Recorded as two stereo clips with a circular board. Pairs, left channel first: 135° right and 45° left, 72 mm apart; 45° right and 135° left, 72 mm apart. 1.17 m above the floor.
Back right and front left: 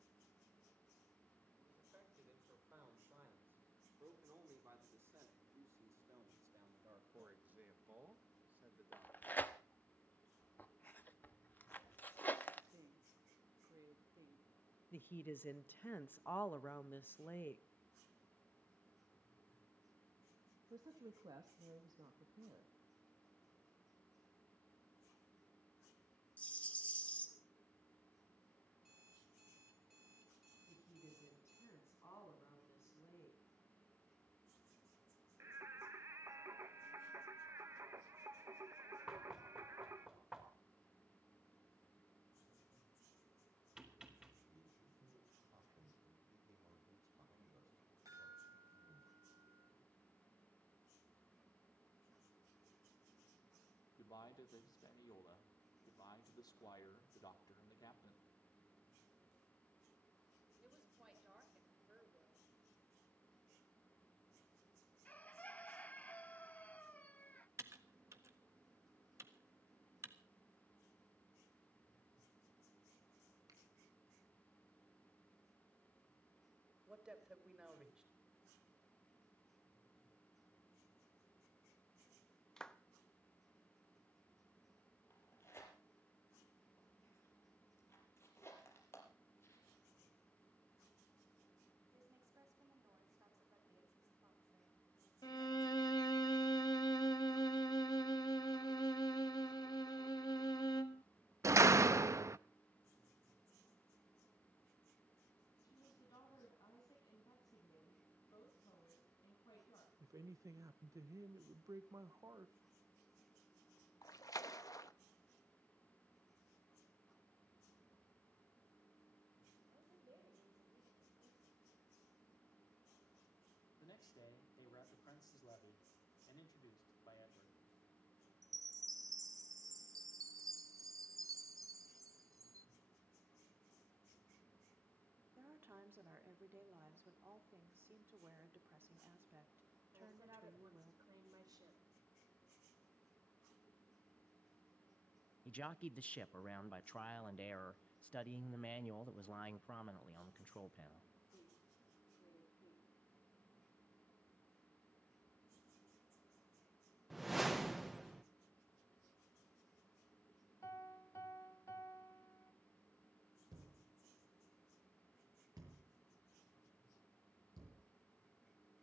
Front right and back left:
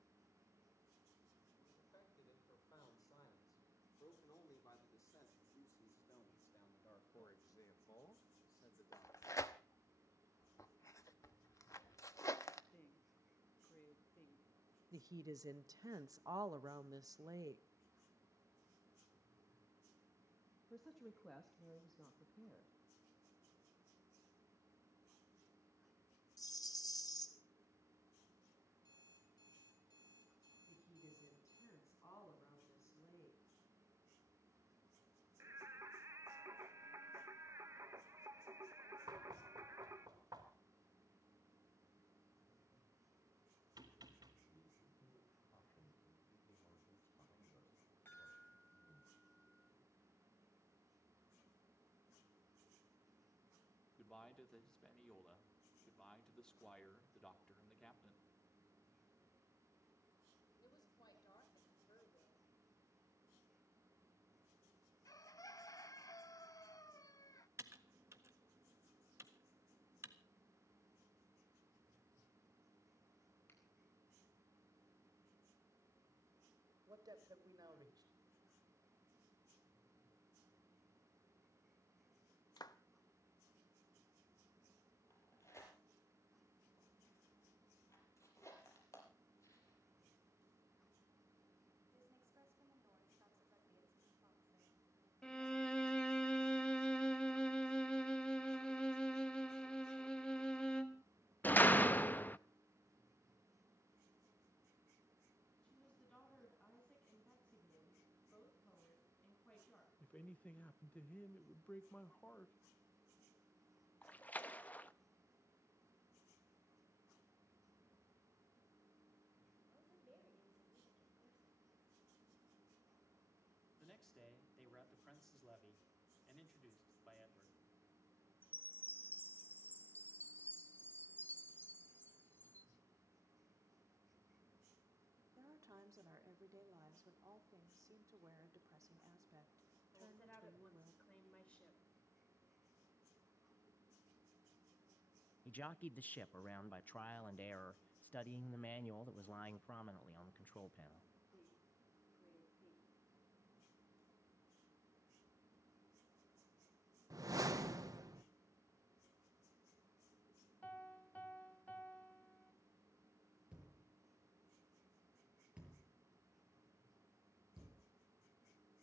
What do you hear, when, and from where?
1.6 s a man speaking: 20° right, 6 m; by 7.4 s 15° left, 2.5 m
7.1 s a man speaking: 20° right, 1.7 m
8.9 s tearing paper: 75° right, 0.9 m
12.7 s a woman speaking: 15° left, 3 m
14.9 s a woman speaking: 165° left, 1.0 m
20.7 s a woman speaking: 45° left, 2 m
26.4 s a rattle: 65° right, 1.4 m
28.8 s an alarm clock: 40° right, 6.5 m
30.7 s a woman speaking: 85° right, 9.5 m
35.4 s singing: 90° left, 0.9 m
39.1 s knocking: 120° left, 3.5 m
44.5 s a man speaking: 10° left, 7 m
48.0 s a chime: 15° left, 8 m
54.0 s a man speaking: 125° right, 2.5 m
60.6 s a woman speaking: 35° right, 5 m
65.0 s a bird: 70° right, 0.5 m
67.6 s typing on a keyboard: 90° left, 1.5 m
73.5 s a finger snap: 15° left, 4.5 m
76.9 s a man speaking: 120° left, 4.5 m
82.6 s a clap: 55° right, 1.1 m
85.1 s tearing paper: 85° right, 5 m
91.9 s a woman speaking: 85° left, 6.5 m
95.2 s a violin: 120° right, 1.2 m
101.4 s a door slam: 15° left, 0.6 m
105.6 s a woman speaking: 115° right, 9 m
110.0 s a man speaking: 20° left, 1.1 m
114.0 s a splash: 110° right, 0.8 m
119.7 s a woman speaking: 60° left, 7 m
123.8 s a man speaking: 130° right, 3.5 m
128.4 s a chime: 15° left, 0.7 m
135.4 s a woman speaking: 100° left, 2.5 m
139.9 s a woman speaking: 30° left, 4 m
145.4 s a man speaking: 85° right, 0.6 m
151.3 s a woman speaking: 100° right, 4 m
157.1 s a whoosh: 130° left, 1.2 m
160.6 s a piano: 105° right, 1.6 m
163.5 s a thud: 65° left, 7 m